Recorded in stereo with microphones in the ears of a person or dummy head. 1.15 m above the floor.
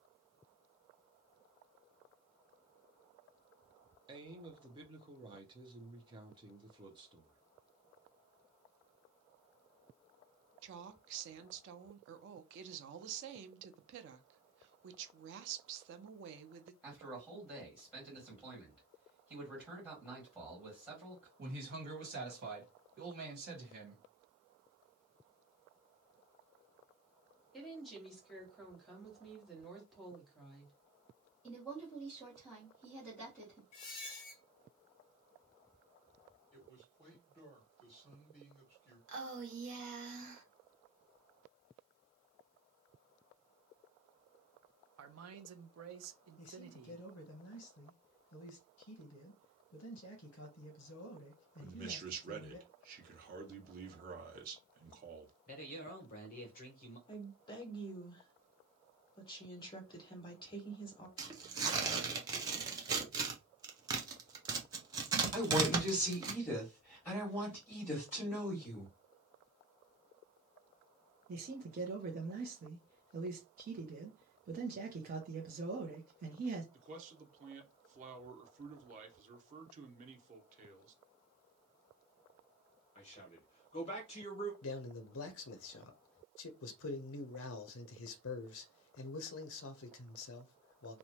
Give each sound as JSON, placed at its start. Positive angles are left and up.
{"t": 4.1, "sound": "a man speaking", "side_deg": -20, "distance_m": 0.6}
{"t": 10.6, "sound": "a woman speaking", "side_deg": -65, "distance_m": 0.6}
{"t": 16.8, "sound": "a man speaking", "side_deg": 0, "distance_m": 1.9}
{"t": 21.4, "sound": "a man speaking", "side_deg": -50, "distance_m": 1.3}
{"t": 27.5, "sound": "a woman speaking", "side_deg": 0, "distance_m": 1.3}
{"t": 31.4, "sound": "a woman speaking", "side_deg": 5, "distance_m": 1.3}
{"t": 33.7, "sound": "a squeak", "side_deg": 40, "distance_m": 0.6}
{"t": 36.5, "sound": "a man speaking", "side_deg": -5, "distance_m": 1.8}
{"t": 39.1, "sound": "a woman speaking", "side_deg": -65, "distance_m": 1.2}
{"t": 45.0, "sound": "a man speaking", "side_deg": -75, "distance_m": 0.6}
{"t": 46.4, "sound": "a man speaking", "side_deg": 60, "distance_m": 0.9}
{"t": 51.6, "sound": "a man speaking", "side_deg": -45, "distance_m": 0.9}
{"t": 55.5, "sound": "a man speaking", "side_deg": 45, "distance_m": 0.8}
{"t": 57.1, "sound": "a woman speaking", "side_deg": 30, "distance_m": 0.9}
{"t": 61.2, "sound": "tearing paper", "side_deg": -20, "distance_m": 0.5}
{"t": 65.3, "sound": "a woman speaking", "side_deg": 5, "distance_m": 1.6}
{"t": 71.3, "sound": "a man speaking", "side_deg": -45, "distance_m": 0.7}
{"t": 76.7, "sound": "a man speaking", "side_deg": -40, "distance_m": 0.8}
{"t": 83.0, "sound": "a man speaking", "side_deg": 35, "distance_m": 1.4}
{"t": 84.6, "sound": "a man speaking", "side_deg": 75, "distance_m": 0.5}